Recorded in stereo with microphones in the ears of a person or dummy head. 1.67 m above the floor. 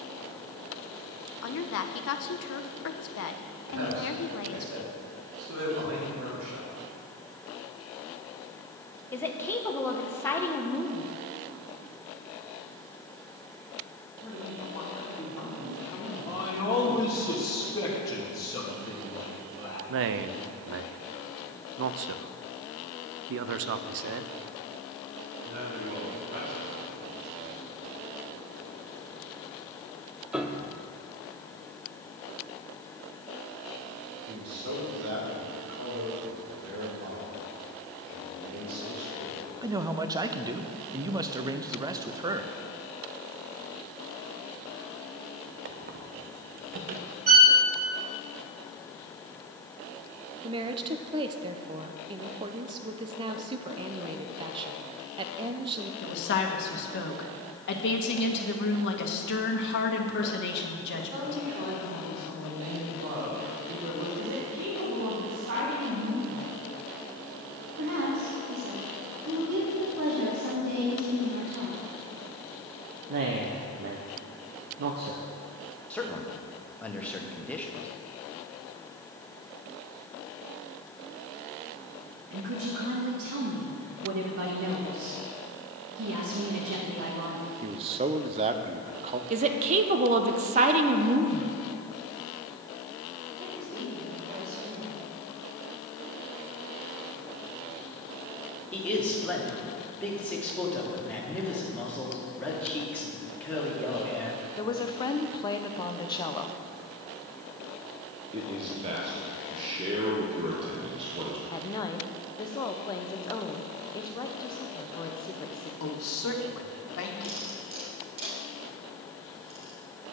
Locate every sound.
1.4 s a woman speaking: 65° left (ahead or behind), 0.9 m
3.7 s a man speaking: 70° right (ahead or behind), 4 m
9.1 s a woman speaking: 15° left (ahead or behind), 1.4 m
14.2 s a woman speaking: 15° left (ahead or behind), 3 m
16.3 s a man speaking: 20° left (ahead or behind), 2.5 m
19.9 s a man speaking: 65° right (ahead or behind), 0.5 m
25.4 s a man speaking: 45° right (ahead or behind), 4 m
30.3 s a piano: centre (ahead or behind), 0.6 m
34.3 s a man speaking: 55° right (ahead or behind), 3.5 m
39.6 s a man speaking: 15° right (ahead or behind), 0.5 m
45.6 s a squeak: 50° right (ahead or behind), 0.7 m
47.3 s a violin: 40° right (ahead or behind), 0.8 m
50.4 s a woman speaking: 25° right (ahead or behind), 0.8 m
56.0 s a woman speaking: 60° left (ahead or behind), 1.5 m
61.1 s a woman speaking: 45° right (ahead or behind), 4 m
64.2 s a woman speaking: 85° right, 2 m
67.8 s a woman speaking: 80° right, 2.0 m
73.1 s a man speaking: 40° right (ahead or behind), 0.6 m
75.9 s a man speaking: 10° left (ahead or behind), 1.0 m
82.3 s a woman speaking: 65° right (ahead or behind), 1.4 m
87.6 s a man speaking: 30° right (ahead or behind), 0.5 m
89.3 s a woman speaking: 40° right (ahead or behind), 0.9 m
93.4 s a woman speaking: 20° right (ahead or behind), 4.5 m
98.7 s a man speaking: 10° left (ahead or behind), 2.5 m
104.6 s a woman speaking: 20° left (ahead or behind), 0.7 m
108.3 s a man speaking: 30° right (ahead or behind), 1.4 m
111.5 s a woman speaking: 20° left (ahead or behind), 0.7 m
115.8 s a woman speaking: 75° left (ahead or behind), 1.5 m
117.2 s cutlery clinking: 30° right (ahead or behind), 1.6 m